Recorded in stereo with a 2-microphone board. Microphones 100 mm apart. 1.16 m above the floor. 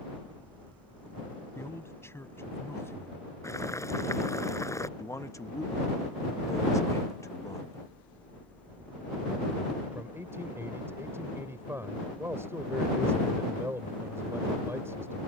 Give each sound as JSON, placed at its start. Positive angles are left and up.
{"t": 1.6, "sound": "a man speaking", "side_deg": 25}
{"t": 3.4, "sound": "boiling", "side_deg": 30}
{"t": 5.0, "sound": "a man speaking", "side_deg": 30}
{"t": 9.9, "sound": "a man speaking", "side_deg": -25}